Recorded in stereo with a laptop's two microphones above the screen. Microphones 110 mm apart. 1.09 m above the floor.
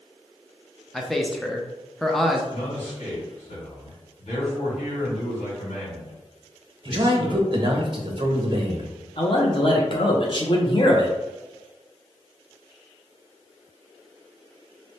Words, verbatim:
I faced her. Her eyes... None escape, said I. Therefore hear and do as I command. He tried to put the knife to the throat of the babe. I wanted to let it go, but she wouldn't hear of it.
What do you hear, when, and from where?
0.9 s a man speaking: centre (ahead or behind), 0.6 m
2.5 s a man speaking: 70° left (ahead or behind), 1.8 m
6.8 s a man speaking: 45° right (ahead or behind), 1.0 m
9.2 s a man speaking: 45° left (ahead or behind), 0.6 m